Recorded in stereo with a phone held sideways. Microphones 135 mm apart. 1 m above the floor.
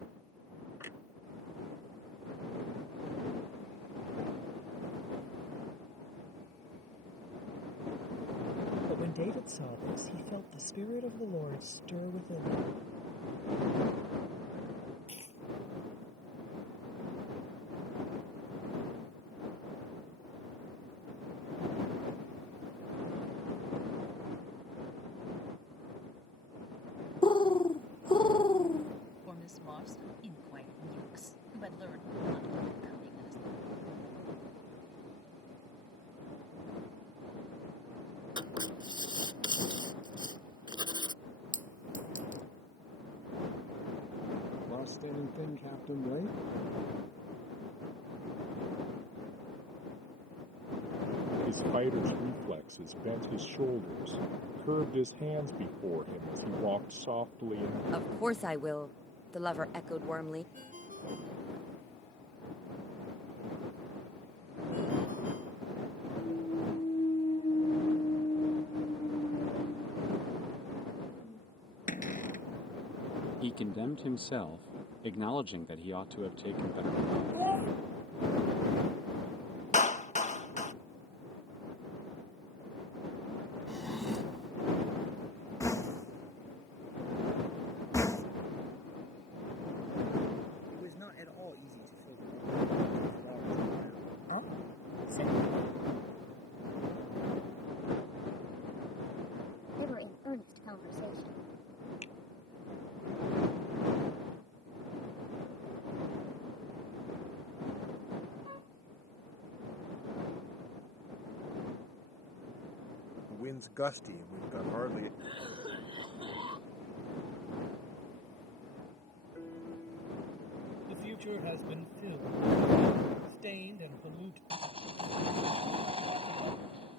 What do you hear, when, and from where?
0.8 s a clunk: 20° right (ahead or behind)
8.9 s a woman speaking: 75° left (ahead or behind)
15.1 s a dropped coin: 50° left (ahead or behind)
27.2 s a bird: 35° left (ahead or behind)
29.3 s a woman speaking: 5° right (ahead or behind)
38.4 s writing: 35° right (ahead or behind)
41.5 s a clink: 75° right (ahead or behind)
44.7 s a man speaking: 55° left (ahead or behind)
51.5 s a man speaking: 65° right (ahead or behind)
57.9 s a woman speaking: centre (ahead or behind)
60.5 s a ringtone: 80° right
66.2 s a clunk: 50° left (ahead or behind)
71.9 s a cupboard door: 80° left
73.4 s a man speaking: 40° left (ahead or behind)
77.3 s a child speaking: 15° right (ahead or behind)
79.7 s a clap: 60° left (ahead or behind)
83.7 s a drawer: centre (ahead or behind)
85.6 s knocking: 20° left (ahead or behind)
90.7 s a man speaking: 20° left (ahead or behind)
94.3 s a woman speaking: 75° left (ahead or behind)
99.8 s a woman speaking: 30° left (ahead or behind)
102.0 s a finger snap: 50° left (ahead or behind)
108.5 s a flute: 45° right (ahead or behind)
113.3 s a man speaking: 20° left (ahead or behind)
115.2 s a cough: 40° right (ahead or behind)
119.3 s a piano: 15° left (ahead or behind)
120.9 s a man speaking: 70° right (ahead or behind)
124.5 s sawing: 50° right (ahead or behind)